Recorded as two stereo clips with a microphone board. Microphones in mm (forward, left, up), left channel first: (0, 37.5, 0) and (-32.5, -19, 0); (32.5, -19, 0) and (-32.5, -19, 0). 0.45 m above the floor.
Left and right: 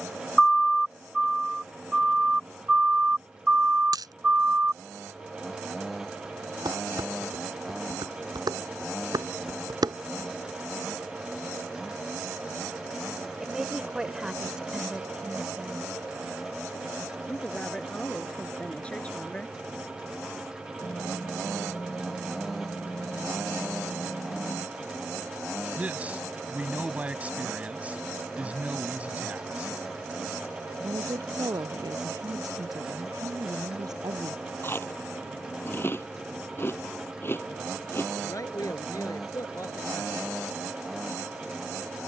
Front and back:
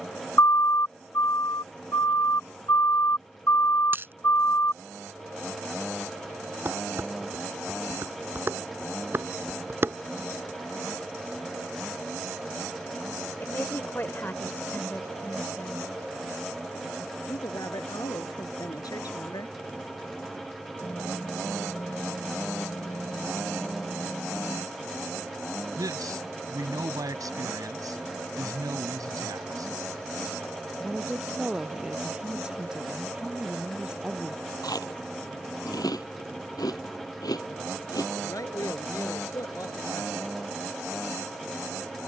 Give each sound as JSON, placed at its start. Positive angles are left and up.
{"t": 0.4, "sound": "a siren", "azimuth_deg": -25}
{"t": 3.9, "sound": "a dropped coin", "azimuth_deg": -125}
{"t": 6.7, "sound": "dishes clattering", "azimuth_deg": -125}
{"t": 13.4, "sound": "a woman speaking", "azimuth_deg": -45}
{"t": 17.3, "sound": "a woman speaking", "azimuth_deg": -15}
{"t": 20.8, "sound": "typing on a keyboard", "azimuth_deg": 40}
{"t": 25.8, "sound": "a man speaking", "azimuth_deg": 175}
{"t": 30.8, "sound": "a woman speaking", "azimuth_deg": -105}
{"t": 34.6, "sound": "chewing", "azimuth_deg": 5}
{"t": 38.2, "sound": "a man speaking", "azimuth_deg": 25}